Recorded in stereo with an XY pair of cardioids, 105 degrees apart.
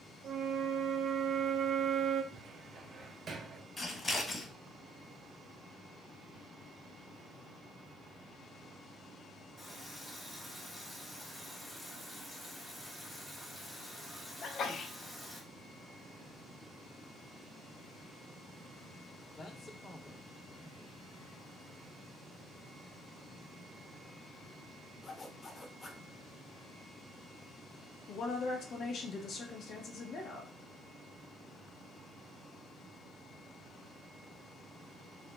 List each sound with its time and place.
0.2 s a flute: 65° right, 0.6 m
2.3 s a cupboard door: 50° right, 0.6 m
3.8 s scissors: 30° left, 1.3 m
9.6 s a running tap: 5° right, 0.9 m
14.4 s a sneeze: 60° left, 0.7 m
19.3 s a man speaking: 30° left, 0.9 m
25.0 s a zipper: 30° left, 1.0 m
28.1 s a woman speaking: 65° left, 1.1 m